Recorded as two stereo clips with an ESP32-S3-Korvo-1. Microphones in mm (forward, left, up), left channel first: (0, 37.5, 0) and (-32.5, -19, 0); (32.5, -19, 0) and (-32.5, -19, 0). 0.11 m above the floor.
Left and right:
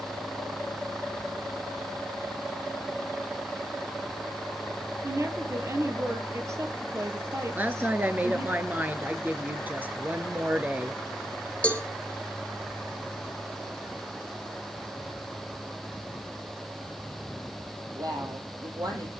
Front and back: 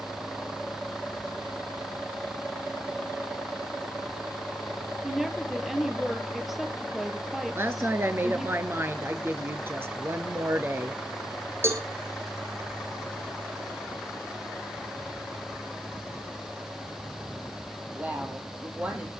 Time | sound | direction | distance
5.0 | a woman speaking | 95° right | 2.5 m
7.5 | a woman speaking | 160° right | 1.5 m
11.6 | a cowbell | 135° left | 2.5 m
17.9 | a woman speaking | 115° right | 4.5 m